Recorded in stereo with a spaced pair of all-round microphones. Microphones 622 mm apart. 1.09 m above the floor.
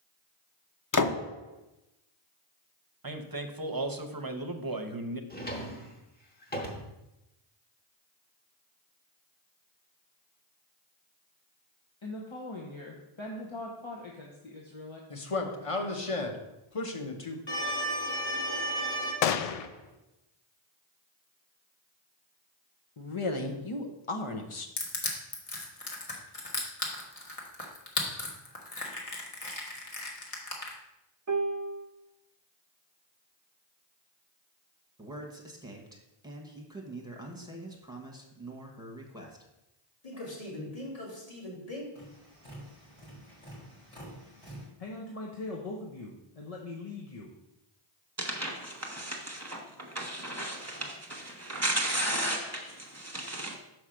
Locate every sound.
0.9 s a door slam: 30° left (ahead or behind), 0.6 m
3.0 s a man speaking: 35° right (ahead or behind), 0.7 m
5.3 s a drawer: 15° left (ahead or behind), 1.2 m
12.0 s a woman speaking: 50° left (ahead or behind), 0.9 m
15.1 s a man speaking: 60° left (ahead or behind), 1.1 m
17.5 s a violin: 45° left (ahead or behind), 2.5 m
19.2 s a gunshot: 70° left (ahead or behind), 0.5 m
23.0 s a woman speaking: 55° left (ahead or behind), 0.9 m
24.8 s crushing: 65° left (ahead or behind), 1.3 m
31.3 s a piano: 30° right (ahead or behind), 0.6 m
35.0 s a man speaking: 5° right (ahead or behind), 1.4 m
40.0 s a man speaking: 75° left (ahead or behind), 3 m
42.0 s tapping: 60° left (ahead or behind), 4.5 m
44.8 s a man speaking: 70° left (ahead or behind), 0.9 m
48.2 s tearing paper: 25° right (ahead or behind), 1.0 m